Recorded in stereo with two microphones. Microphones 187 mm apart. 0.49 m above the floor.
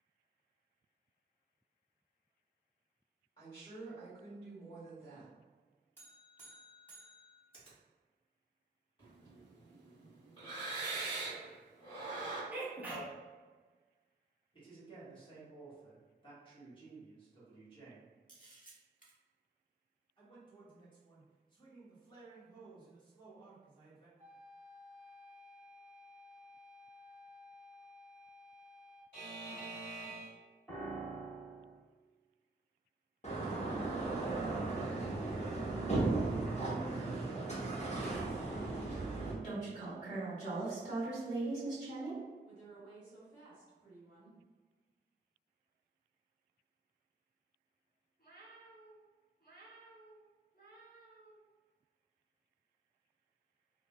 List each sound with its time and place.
3.4 s a woman speaking: 35° left (ahead or behind), 1.6 m
6.0 s a buzzer: 10° left (ahead or behind), 0.7 m
7.5 s a finger snap: 25° left (ahead or behind), 1.4 m
9.0 s breathing: 30° left (ahead or behind), 1.7 m
12.5 s a sneeze: 10° right (ahead or behind), 0.7 m
14.5 s a man speaking: 25° left (ahead or behind), 1.1 m
18.3 s a camera shutter: 45° left (ahead or behind), 0.6 m
20.2 s a man speaking: 25° left (ahead or behind), 1.0 m
24.2 s a flute: 15° left (ahead or behind), 0.9 m
29.1 s a buzzer: 60° left (ahead or behind), 1.8 m
30.7 s a piano: 5° left (ahead or behind), 0.8 m
33.2 s a door slam: 35° left (ahead or behind), 0.6 m
39.4 s a woman speaking: 45° left (ahead or behind), 1.8 m
42.4 s a woman speaking: 25° right (ahead or behind), 1.2 m
48.2 s a cat meowing: 55° left (ahead or behind), 0.6 m